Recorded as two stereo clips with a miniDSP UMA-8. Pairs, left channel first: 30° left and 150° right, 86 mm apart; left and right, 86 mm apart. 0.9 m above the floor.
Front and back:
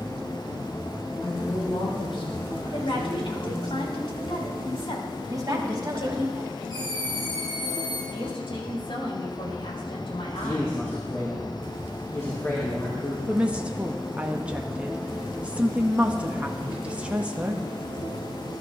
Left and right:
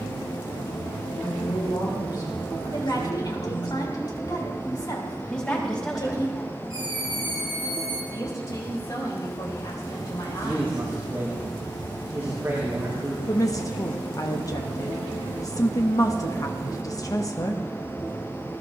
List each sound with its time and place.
1.2 s a woman speaking: 35° left, 3.5 m; by 3.7 s 80° left, 2 m
2.7 s a woman speaking: 45° left, 3 m
5.3 s a woman speaking: 165° left, 2 m
6.7 s a scream: 65° left, 5.5 m
8.1 s a woman speaking: 40° left, 4 m
10.3 s a man speaking: 25° right, 2.5 m
13.3 s a woman speaking: 135° left, 0.8 m